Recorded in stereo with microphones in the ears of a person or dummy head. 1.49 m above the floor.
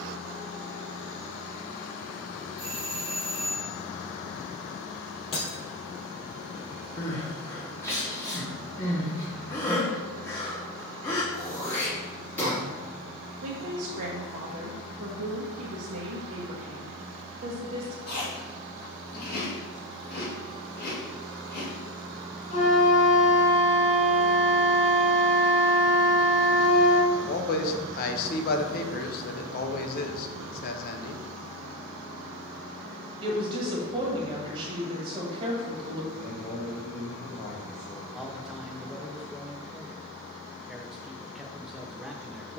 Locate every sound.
2.6 s a doorbell: 10° left (ahead or behind), 2 m
5.3 s breaking glass: 30° left (ahead or behind), 1.8 m
7.0 s crying: 15° left (ahead or behind), 1.3 m
11.3 s throat clearing: 10° left (ahead or behind), 3 m
13.4 s a woman speaking: 55° right (ahead or behind), 1.0 m
18.1 s chewing: 50° left (ahead or behind), 2.5 m
22.5 s a flute: 35° left (ahead or behind), 2.5 m
27.1 s a man speaking: 50° left (ahead or behind), 0.9 m
33.2 s a woman speaking: 30° right (ahead or behind), 1.9 m
36.1 s a man speaking: 35° left (ahead or behind), 1.9 m
38.1 s a man speaking: 5° right (ahead or behind), 0.6 m